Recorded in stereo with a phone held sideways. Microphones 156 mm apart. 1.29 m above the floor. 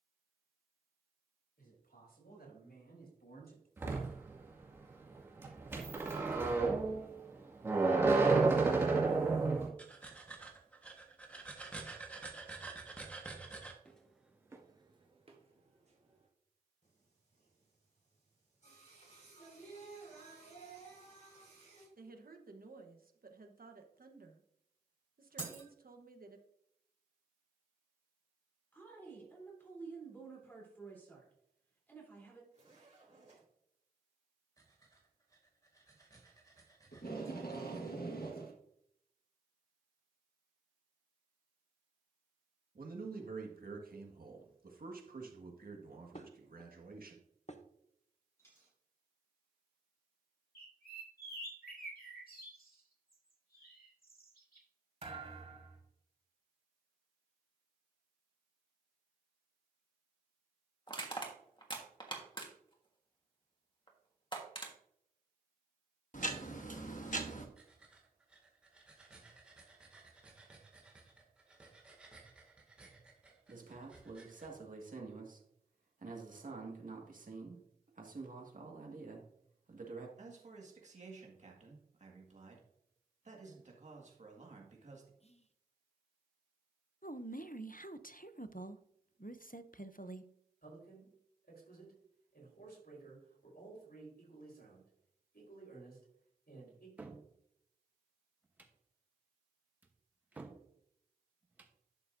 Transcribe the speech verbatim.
Is it possible that a man is born to... They had heard the noise, but had thought it thunder. Mister Haynes told me that if... I am Napoleon Bonaparte Froissart, and if I have it... When the newly married pair came home, the first person who appeared to offer his congratulations This path was excessively sinuous, and as the sun could not be seen, I soon lost all idea of the direct... As for asphyxiation, Captain, I replied, that isn't a cause for alarm because the... Oh, Mary, how terrible, Ruth said pitifully. Publican, exquisite, and horsebreaker were all three equally silent, equally earnest, and equally...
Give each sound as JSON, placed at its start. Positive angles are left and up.
{"t": 1.6, "sound": "a man speaking", "side_deg": 80, "distance_m": 5.0}
{"t": 3.8, "sound": "a door slam", "side_deg": -15, "distance_m": 2.0}
{"t": 9.8, "sound": "breathing", "side_deg": 10, "distance_m": 1.3}
{"t": 13.8, "sound": "footsteps", "side_deg": 10, "distance_m": 1.4}
{"t": 16.8, "sound": "singing", "side_deg": 50, "distance_m": 5.5}
{"t": 22.0, "sound": "a woman speaking", "side_deg": -70, "distance_m": 1.1}
{"t": 25.4, "sound": "breaking glass", "side_deg": 30, "distance_m": 2.5}
{"t": 28.7, "sound": "a woman speaking", "side_deg": 15, "distance_m": 3.5}
{"t": 32.5, "sound": "a zipper", "side_deg": -50, "distance_m": 3.0}
{"t": 34.6, "sound": "breathing", "side_deg": 25, "distance_m": 2.0}
{"t": 36.9, "sound": "tape being pulled", "side_deg": 85, "distance_m": 1.5}
{"t": 42.8, "sound": "a man speaking", "side_deg": -70, "distance_m": 1.7}
{"t": 46.1, "sound": "dishes clattering", "side_deg": 45, "distance_m": 0.7}
{"t": 48.4, "sound": "a dropped coin", "side_deg": 20, "distance_m": 3.5}
{"t": 50.5, "sound": "a bird", "side_deg": 75, "distance_m": 2.0}
{"t": 55.0, "sound": "a thud", "side_deg": -45, "distance_m": 3.5}
{"t": 60.9, "sound": "crushing", "side_deg": 30, "distance_m": 1.4}
{"t": 66.1, "sound": "ticking", "side_deg": 55, "distance_m": 1.0}
{"t": 67.6, "sound": "breathing", "side_deg": -5, "distance_m": 2.0}
{"t": 73.5, "sound": "a man speaking", "side_deg": -60, "distance_m": 1.9}
{"t": 80.2, "sound": "a man speaking", "side_deg": -50, "distance_m": 1.8}
{"t": 85.2, "sound": "whispering", "side_deg": 45, "distance_m": 0.6}
{"t": 87.0, "sound": "a woman speaking", "side_deg": 65, "distance_m": 0.5}
{"t": 90.6, "sound": "a man speaking", "side_deg": 85, "distance_m": 4.5}
{"t": 97.0, "sound": "a cupboard door", "side_deg": -10, "distance_m": 1.0}